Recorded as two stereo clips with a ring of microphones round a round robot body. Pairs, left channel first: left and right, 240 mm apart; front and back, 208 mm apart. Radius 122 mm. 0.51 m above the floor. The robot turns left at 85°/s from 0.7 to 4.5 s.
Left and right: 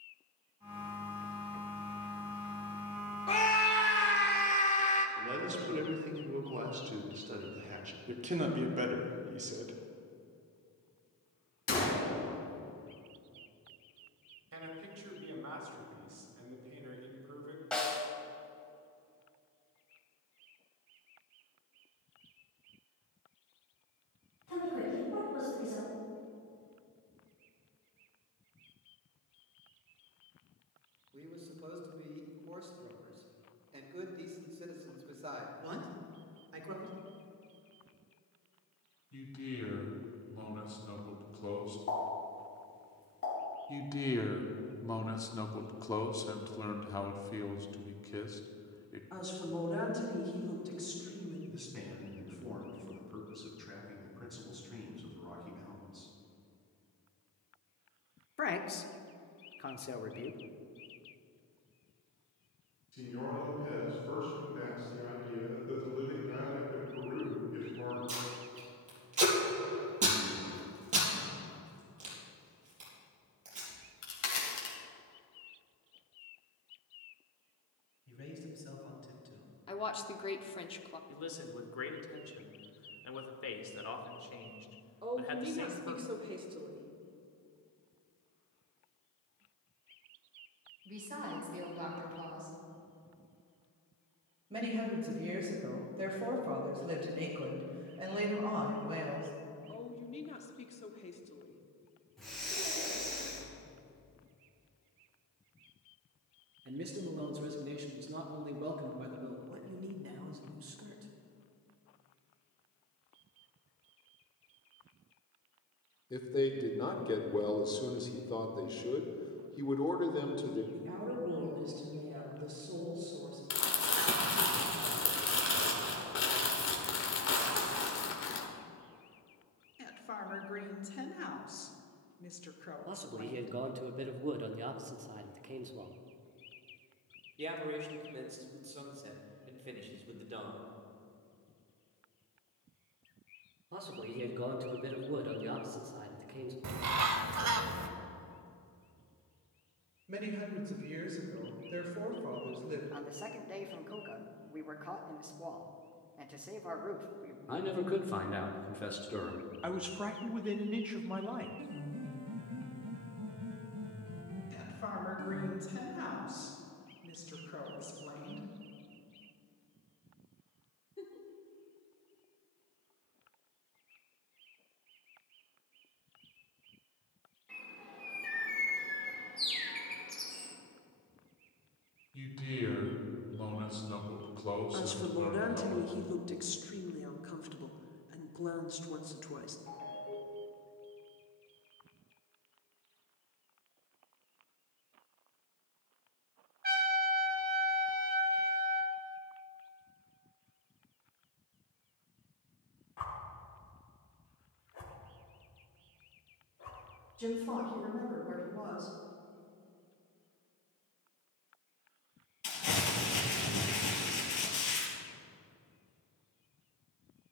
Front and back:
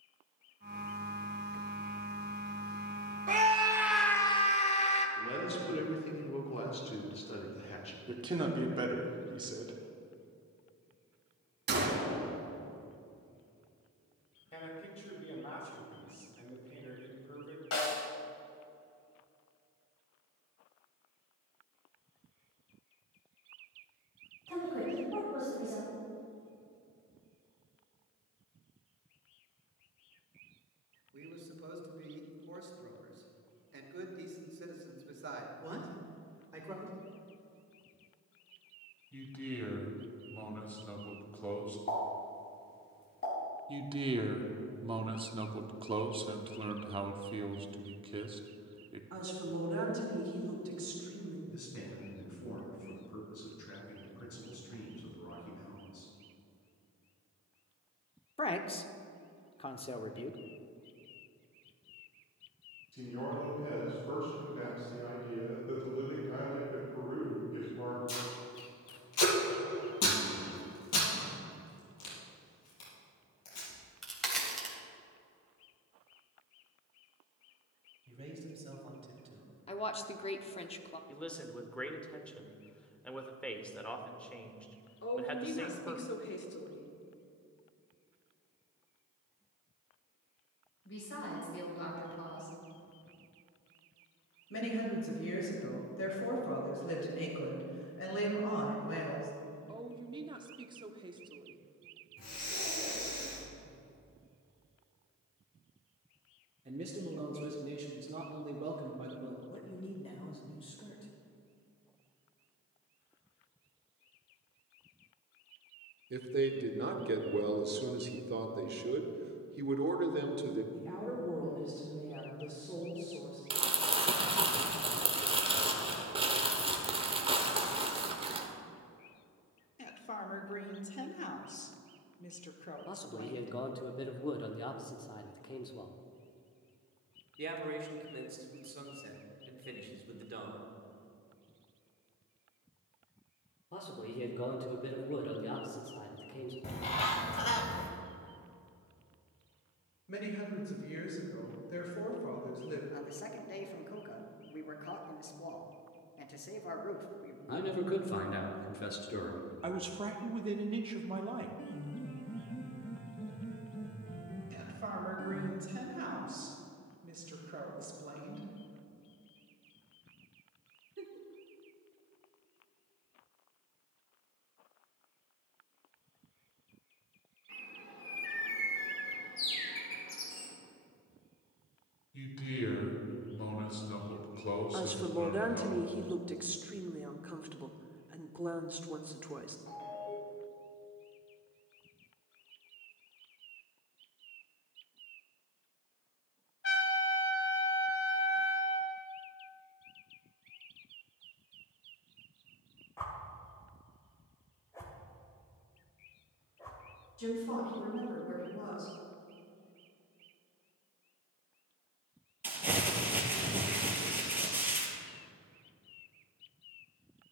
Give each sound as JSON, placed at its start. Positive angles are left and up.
{"t": 3.3, "sound": "a scream", "azimuth_deg": 150, "distance_m": 1.5}
{"t": 5.2, "sound": "a man speaking", "azimuth_deg": -45, "distance_m": 1.6}
{"t": 8.1, "sound": "a man speaking", "azimuth_deg": -125, "distance_m": 1.2}
{"t": 11.7, "sound": "a gunshot", "azimuth_deg": 145, "distance_m": 3.0}
{"t": 14.5, "sound": "a man speaking", "azimuth_deg": -65, "distance_m": 2.5}
{"t": 17.7, "sound": "a snare drum", "azimuth_deg": 5, "distance_m": 2.5}
{"t": 24.5, "sound": "a woman speaking", "azimuth_deg": 75, "distance_m": 5.0}
{"t": 31.1, "sound": "a man speaking", "azimuth_deg": -150, "distance_m": 1.8}
{"t": 35.6, "sound": "a man speaking", "azimuth_deg": -105, "distance_m": 1.9}
{"t": 39.1, "sound": "a man speaking", "azimuth_deg": 80, "distance_m": 3.0}
{"t": 41.9, "sound": "a pop", "azimuth_deg": 40, "distance_m": 3.5}
{"t": 43.7, "sound": "a man speaking", "azimuth_deg": 150, "distance_m": 1.0}
{"t": 49.1, "sound": "a woman speaking", "azimuth_deg": 175, "distance_m": 3.0}
{"t": 51.5, "sound": "a man speaking", "azimuth_deg": 0, "distance_m": 4.0}
{"t": 58.4, "sound": "a man speaking", "azimuth_deg": 55, "distance_m": 0.9}
{"t": 62.9, "sound": "a man speaking", "azimuth_deg": 60, "distance_m": 4.0}
{"t": 68.1, "sound": "tape being pulled", "azimuth_deg": -30, "distance_m": 4.5}
{"t": 73.7, "sound": "a crack", "azimuth_deg": 90, "distance_m": 3.0}
{"t": 78.1, "sound": "a man speaking", "azimuth_deg": 120, "distance_m": 3.5}
{"t": 79.7, "sound": "a woman speaking", "azimuth_deg": 40, "distance_m": 0.9}
{"t": 81.1, "sound": "a man speaking", "azimuth_deg": 85, "distance_m": 1.4}
{"t": 85.0, "sound": "a woman speaking", "azimuth_deg": -25, "distance_m": 1.4}
{"t": 90.8, "sound": "a woman speaking", "azimuth_deg": -35, "distance_m": 3.0}
{"t": 94.5, "sound": "a woman speaking", "azimuth_deg": -25, "distance_m": 3.0}
{"t": 99.7, "sound": "a woman speaking", "azimuth_deg": 130, "distance_m": 1.0}
{"t": 102.2, "sound": "breathing", "azimuth_deg": 0, "distance_m": 5.0}
{"t": 106.7, "sound": "a man speaking", "azimuth_deg": -125, "distance_m": 1.1}
{"t": 109.5, "sound": "a man speaking", "azimuth_deg": -65, "distance_m": 1.7}
{"t": 116.1, "sound": "a man speaking", "azimuth_deg": 160, "distance_m": 1.2}
{"t": 120.7, "sound": "a woman speaking", "azimuth_deg": -80, "distance_m": 1.8}
{"t": 123.5, "sound": "crumpling", "azimuth_deg": 120, "distance_m": 1.4}
{"t": 129.8, "sound": "a woman speaking", "azimuth_deg": 45, "distance_m": 1.2}
{"t": 132.9, "sound": "a man speaking", "azimuth_deg": -55, "distance_m": 0.7}
{"t": 137.4, "sound": "a man speaking", "azimuth_deg": -145, "distance_m": 1.4}
{"t": 143.7, "sound": "a man speaking", "azimuth_deg": -50, "distance_m": 1.5}
{"t": 146.6, "sound": "a bird", "azimuth_deg": -65, "distance_m": 0.6}
{"t": 150.1, "sound": "a woman speaking", "azimuth_deg": -35, "distance_m": 2.0}
{"t": 152.9, "sound": "a man speaking", "azimuth_deg": -5, "distance_m": 1.0}
{"t": 157.5, "sound": "a man speaking", "azimuth_deg": 10, "distance_m": 1.5}
{"t": 159.6, "sound": "a man speaking", "azimuth_deg": -170, "distance_m": 0.7}
{"t": 161.6, "sound": "a piano", "azimuth_deg": -60, "distance_m": 1.8}
{"t": 164.5, "sound": "a woman speaking", "azimuth_deg": 135, "distance_m": 3.0}
{"t": 171.0, "sound": "a giggle", "azimuth_deg": 155, "distance_m": 1.6}
{"t": 177.5, "sound": "a bird", "azimuth_deg": 5, "distance_m": 2.5}
{"t": 182.1, "sound": "a man speaking", "azimuth_deg": 20, "distance_m": 2.5}
{"t": 184.7, "sound": "a woman speaking", "azimuth_deg": 100, "distance_m": 1.2}
{"t": 189.7, "sound": "a ringtone", "azimuth_deg": 30, "distance_m": 3.0}
{"t": 196.6, "sound": "a trumpet", "azimuth_deg": -40, "distance_m": 2.0}
{"t": 203.0, "sound": "a whoosh", "azimuth_deg": 75, "distance_m": 2.5}
{"t": 207.2, "sound": "a woman speaking", "azimuth_deg": 5, "distance_m": 4.0}
{"t": 212.4, "sound": "crumpling", "azimuth_deg": 100, "distance_m": 2.0}